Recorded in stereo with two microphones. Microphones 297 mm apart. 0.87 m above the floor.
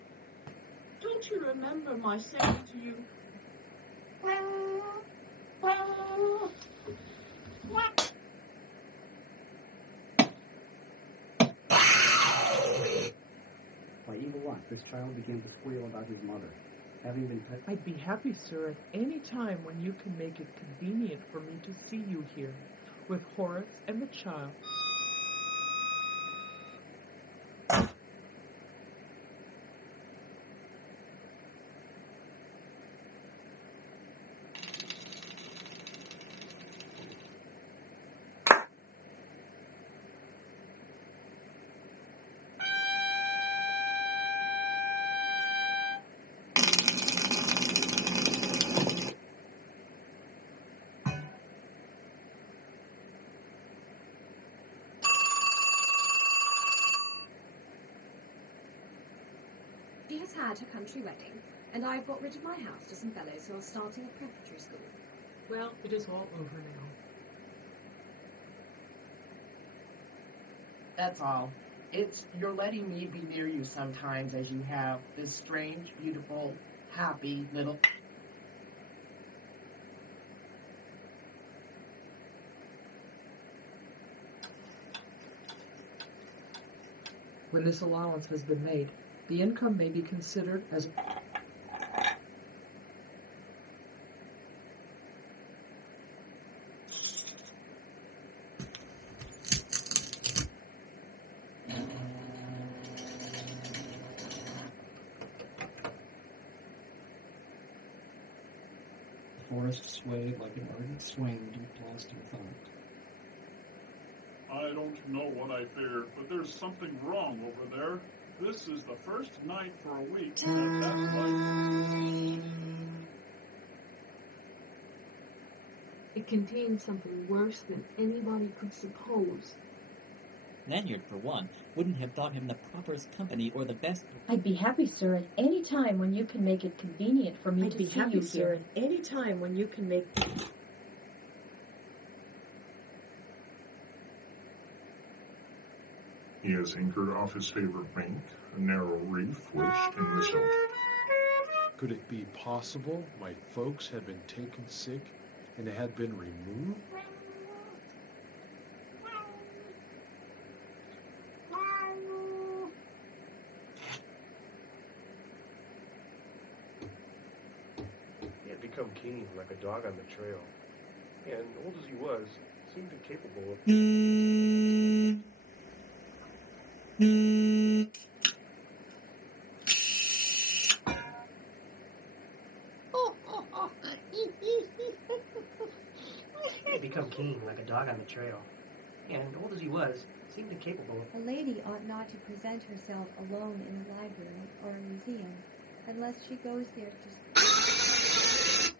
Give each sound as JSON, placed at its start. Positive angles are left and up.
{"t": 1.0, "sound": "a woman speaking", "side_deg": 40, "distance_m": 1.3}
{"t": 2.4, "sound": "a gunshot", "side_deg": 20, "distance_m": 1.3}
{"t": 4.2, "sound": "a cat meowing", "side_deg": -25, "distance_m": 1.9}
{"t": 5.6, "sound": "a cat meowing", "side_deg": 15, "distance_m": 0.9}
{"t": 8.0, "sound": "breaking glass", "side_deg": 0, "distance_m": 0.8}
{"t": 10.2, "sound": "an alarm", "side_deg": -5, "distance_m": 2.0}
{"t": 11.7, "sound": "a scream", "side_deg": -50, "distance_m": 1.0}
{"t": 14.1, "sound": "a man speaking", "side_deg": 5, "distance_m": 1.4}
{"t": 17.7, "sound": "a woman speaking", "side_deg": -5, "distance_m": 0.5}
{"t": 24.6, "sound": "a violin", "side_deg": 15, "distance_m": 0.6}
{"t": 27.7, "sound": "a gunshot", "side_deg": -10, "distance_m": 1.5}
{"t": 34.5, "sound": "frying", "side_deg": -60, "distance_m": 1.2}
{"t": 38.5, "sound": "a clap", "side_deg": -10, "distance_m": 0.6}
{"t": 42.6, "sound": "a trumpet", "side_deg": -65, "distance_m": 1.0}
{"t": 46.6, "sound": "frying", "side_deg": -10, "distance_m": 0.7}
{"t": 51.0, "sound": "a thud", "side_deg": -70, "distance_m": 2.0}
{"t": 55.0, "sound": "a phone ringing", "side_deg": -50, "distance_m": 1.6}
{"t": 60.1, "sound": "a woman speaking", "side_deg": -30, "distance_m": 1.2}
{"t": 65.5, "sound": "a woman speaking", "side_deg": 55, "distance_m": 0.9}
{"t": 71.0, "sound": "a woman speaking", "side_deg": -30, "distance_m": 2.0}
{"t": 77.8, "sound": "tapping", "side_deg": 55, "distance_m": 1.0}
{"t": 84.4, "sound": "ticking", "side_deg": -25, "distance_m": 1.8}
{"t": 87.5, "sound": "a woman speaking", "side_deg": -55, "distance_m": 0.9}
{"t": 91.0, "sound": "a clink", "side_deg": -20, "distance_m": 0.8}
{"t": 96.9, "sound": "keys jangling", "side_deg": -70, "distance_m": 1.7}
{"t": 98.6, "sound": "tearing paper", "side_deg": -50, "distance_m": 0.6}
{"t": 101.6, "sound": "a squeak", "side_deg": -30, "distance_m": 2.0}
{"t": 104.8, "sound": "typing on a keyboard", "side_deg": -80, "distance_m": 1.7}
{"t": 109.4, "sound": "a man speaking", "side_deg": -25, "distance_m": 2.0}
{"t": 114.5, "sound": "a man speaking", "side_deg": -70, "distance_m": 1.5}
{"t": 120.4, "sound": "singing", "side_deg": -60, "distance_m": 1.0}
{"t": 126.2, "sound": "a woman speaking", "side_deg": 60, "distance_m": 0.6}
{"t": 130.7, "sound": "a man speaking", "side_deg": -25, "distance_m": 0.6}
{"t": 134.3, "sound": "a woman speaking", "side_deg": 15, "distance_m": 1.1}
{"t": 137.6, "sound": "a woman speaking", "side_deg": -40, "distance_m": 1.0}
{"t": 140.1, "sound": "a splash", "side_deg": -20, "distance_m": 0.8}
{"t": 146.4, "sound": "a man speaking", "side_deg": -70, "distance_m": 1.7}
{"t": 149.6, "sound": "a flute", "side_deg": -60, "distance_m": 0.9}
{"t": 151.8, "sound": "a man speaking", "side_deg": 0, "distance_m": 0.6}
{"t": 156.9, "sound": "a cat meowing", "side_deg": -70, "distance_m": 1.1}
{"t": 163.8, "sound": "tape being pulled", "side_deg": -80, "distance_m": 1.7}
{"t": 166.8, "sound": "a thud", "side_deg": -20, "distance_m": 1.4}
{"t": 168.4, "sound": "a man speaking", "side_deg": 5, "distance_m": 1.0}
{"t": 173.7, "sound": "a phone buzzing", "side_deg": 25, "distance_m": 0.6}
{"t": 177.9, "sound": "a camera shutter", "side_deg": 30, "distance_m": 1.2}
{"t": 180.9, "sound": "a thud", "side_deg": -75, "distance_m": 1.6}
{"t": 182.9, "sound": "laughter", "side_deg": -15, "distance_m": 0.6}
{"t": 186.7, "sound": "a man speaking", "side_deg": -65, "distance_m": 1.1}
{"t": 191.1, "sound": "a woman speaking", "side_deg": -30, "distance_m": 0.8}
{"t": 197.3, "sound": "a scream", "side_deg": -35, "distance_m": 0.8}